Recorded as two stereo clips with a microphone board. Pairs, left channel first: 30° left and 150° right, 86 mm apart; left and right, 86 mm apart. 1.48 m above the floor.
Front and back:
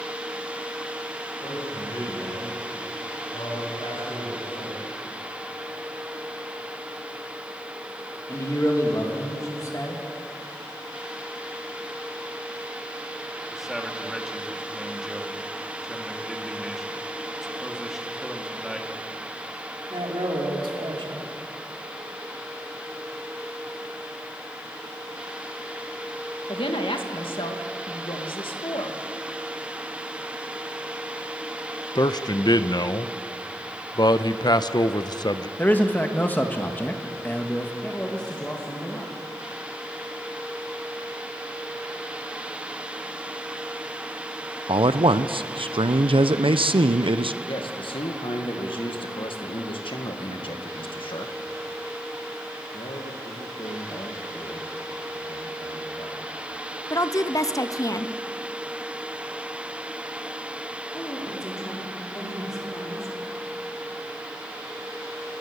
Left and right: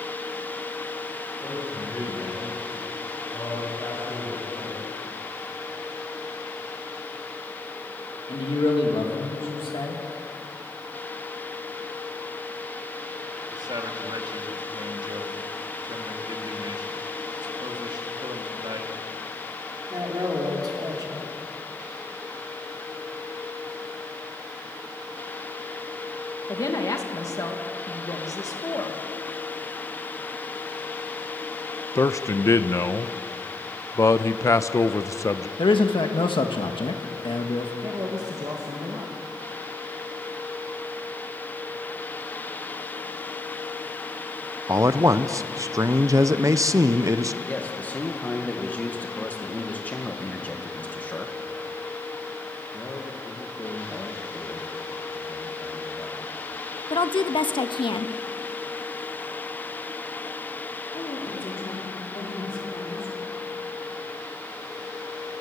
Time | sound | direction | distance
1.4 | a man speaking | 40° left | 8 m
8.3 | a man speaking | 80° left | 2.5 m
13.5 | a man speaking | 60° right | 2 m
19.9 | a man speaking | 130° right | 3 m
26.5 | a woman speaking | 40° left | 1.8 m
31.9 | a man speaking | 45° left | 0.6 m
35.6 | a man speaking | 100° left | 1.4 m
37.8 | a man speaking | 40° right | 1.9 m
44.7 | a man speaking | 140° right | 0.7 m
47.5 | a man speaking | 20° left | 1.8 m
52.7 | a man speaking | 35° left | 2 m
56.9 | a woman speaking | 80° left | 0.8 m
60.9 | a woman speaking | 80° left | 4 m